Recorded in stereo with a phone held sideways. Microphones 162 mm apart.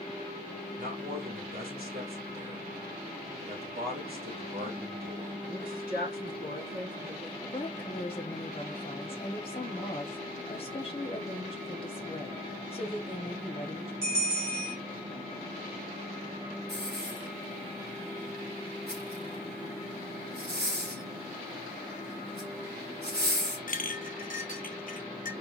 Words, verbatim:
Not more than a dozen steps from there, at the bottom stood the garden door. Missus Jackson's boy came from the bright colors of many butterflies and of some moths are specially arranged for display, so that they may be ready to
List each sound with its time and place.
0.8 s a man speaking: 70° right (ahead or behind), 2.5 m
5.5 s a woman speaking: 55° right (ahead or behind), 2.5 m
7.4 s a woman speaking: 35° left (ahead or behind), 0.9 m
14.0 s a bell: 85° right, 2 m
16.7 s a hiss: 85° right, 3 m
23.7 s a clink: 55° left (ahead or behind), 0.6 m